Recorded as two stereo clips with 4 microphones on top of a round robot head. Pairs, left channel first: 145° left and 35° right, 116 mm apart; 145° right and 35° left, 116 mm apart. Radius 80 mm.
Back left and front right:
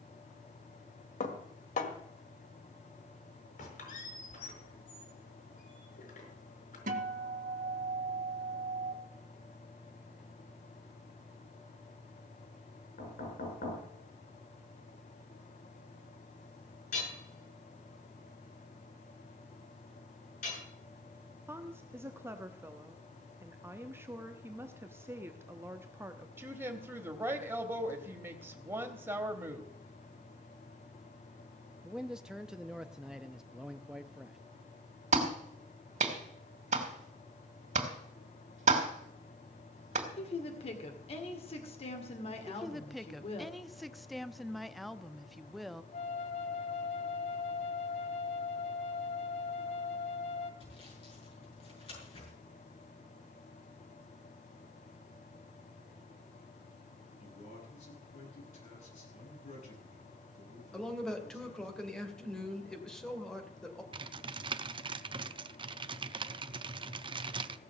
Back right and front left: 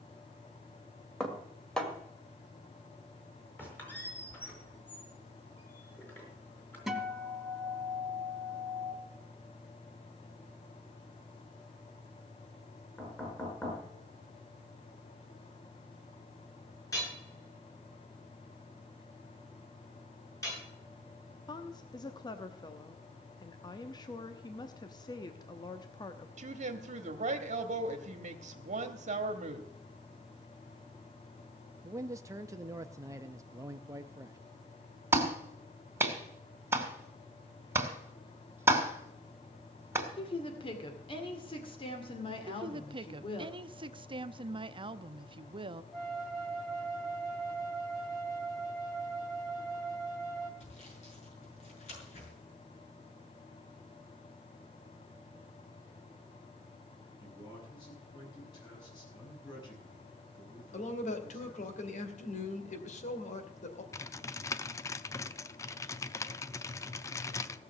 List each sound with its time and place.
1.2 s dishes clattering: 130° left, 1.9 m
3.6 s a squeak: 140° left, 5 m
6.9 s a guitar: 50° right, 1.7 m
13.0 s knocking: 145° left, 6.5 m
16.9 s hammering: 150° left, 9.5 m
21.5 s a woman speaking: 100° right, 1.0 m
26.4 s a woman speaking: 30° left, 1.5 m
31.8 s a man speaking: 45° left, 0.7 m
35.1 s a clap: 35° right, 2.5 m
40.2 s a woman speaking: 175° left, 2 m
42.5 s a woman speaking: 55° left, 0.7 m
45.9 s a flute: 125° left, 2 m
50.6 s sawing: 175° right, 6.5 m
57.2 s a man speaking: 160° left, 9 m
60.7 s a man speaking: 130° right, 2 m
63.9 s typing on a keyboard: 80° right, 0.6 m